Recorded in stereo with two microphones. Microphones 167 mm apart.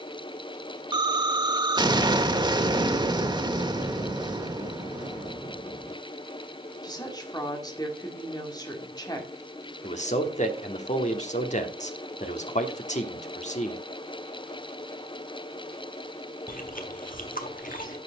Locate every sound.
0.9 s an explosion: 25° right (ahead or behind), 1.0 m
6.8 s a woman speaking: 25° left (ahead or behind), 1.8 m
9.8 s a man speaking: 45° left (ahead or behind), 1.4 m
16.5 s chewing: 55° left (ahead or behind), 1.3 m